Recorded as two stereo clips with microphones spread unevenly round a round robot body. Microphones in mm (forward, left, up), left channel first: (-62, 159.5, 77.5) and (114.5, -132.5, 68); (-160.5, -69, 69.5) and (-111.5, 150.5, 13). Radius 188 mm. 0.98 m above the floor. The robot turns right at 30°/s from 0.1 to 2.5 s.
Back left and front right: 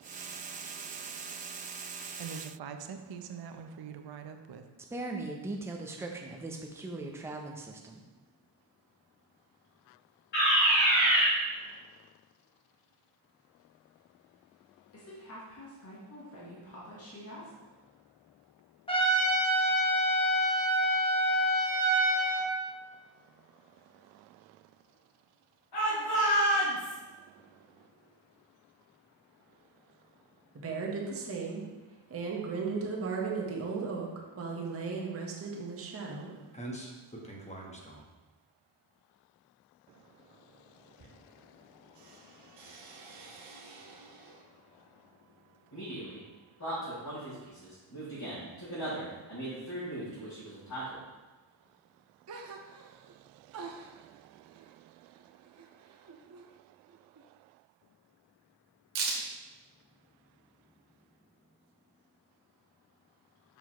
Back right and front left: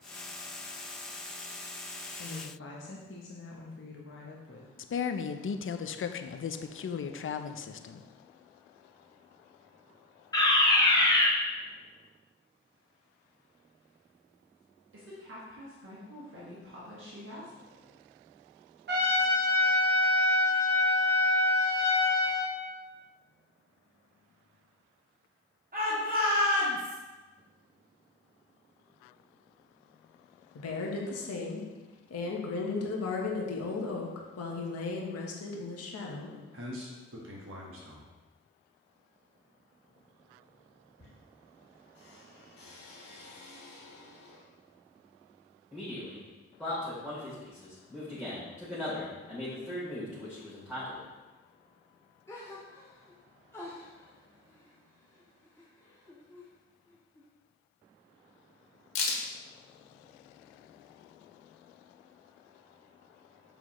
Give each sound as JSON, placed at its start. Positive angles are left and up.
{"t": 2.2, "sound": "a woman speaking", "azimuth_deg": -55, "distance_m": 0.7}
{"t": 4.8, "sound": "a woman speaking", "azimuth_deg": -140, "distance_m": 0.6}
{"t": 10.3, "sound": "a fire alarm", "azimuth_deg": 180, "distance_m": 3.0}
{"t": 14.9, "sound": "a woman speaking", "azimuth_deg": 75, "distance_m": 1.5}
{"t": 18.9, "sound": "a trumpet", "azimuth_deg": 45, "distance_m": 1.5}
{"t": 25.7, "sound": "a shout", "azimuth_deg": 120, "distance_m": 2.5}
{"t": 30.6, "sound": "a woman speaking", "azimuth_deg": -105, "distance_m": 1.2}
{"t": 36.5, "sound": "a man speaking", "azimuth_deg": 50, "distance_m": 1.3}
{"t": 41.0, "sound": "a squeak", "azimuth_deg": -65, "distance_m": 2.0}
{"t": 45.7, "sound": "a man speaking", "azimuth_deg": 165, "distance_m": 3.5}
{"t": 52.3, "sound": "a gasp", "azimuth_deg": -50, "distance_m": 0.5}
{"t": 59.0, "sound": "a crack", "azimuth_deg": -115, "distance_m": 1.5}